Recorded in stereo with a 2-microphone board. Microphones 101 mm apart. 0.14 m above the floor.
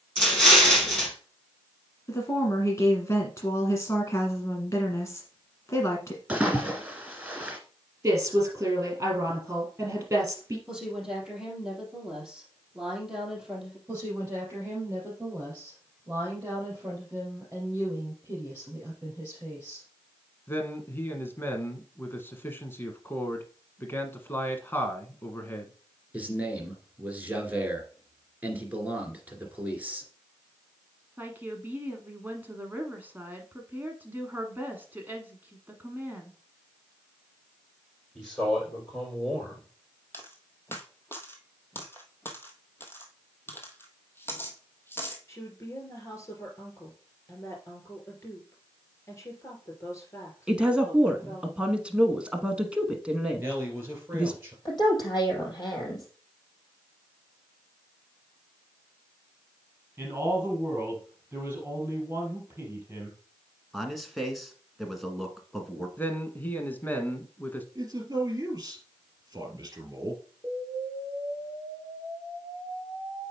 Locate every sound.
0.2 s an explosion: 5° left (ahead or behind), 3.5 m
2.1 s a woman speaking: 30° left (ahead or behind), 1.3 m
6.3 s a splash: 10° right (ahead or behind), 2.5 m
8.0 s a woman speaking: 30° right (ahead or behind), 3.5 m
10.7 s a woman speaking: 5° right (ahead or behind), 3.5 m
13.9 s a woman speaking: 20° right (ahead or behind), 3.5 m
20.5 s a man speaking: 25° left (ahead or behind), 1.1 m
26.1 s a man speaking: 15° right (ahead or behind), 2.5 m
31.2 s a woman speaking: 20° right (ahead or behind), 1.1 m
38.1 s a man speaking: 5° left (ahead or behind), 4.5 m
40.1 s a dropped coin: 20° left (ahead or behind), 1.2 m
45.3 s a woman speaking: 30° left (ahead or behind), 2.5 m
50.5 s a woman speaking: 10° right (ahead or behind), 1.0 m
53.3 s a man speaking: 25° right (ahead or behind), 2.5 m
54.6 s a woman speaking: 40° left (ahead or behind), 4 m
60.0 s a man speaking: 20° right (ahead or behind), 4.5 m
63.7 s a man speaking: centre (ahead or behind), 1.5 m
66.0 s a man speaking: 20° left (ahead or behind), 1.1 m
67.8 s a man speaking: 35° right (ahead or behind), 2.5 m
70.4 s an explosion: 15° right (ahead or behind), 1.5 m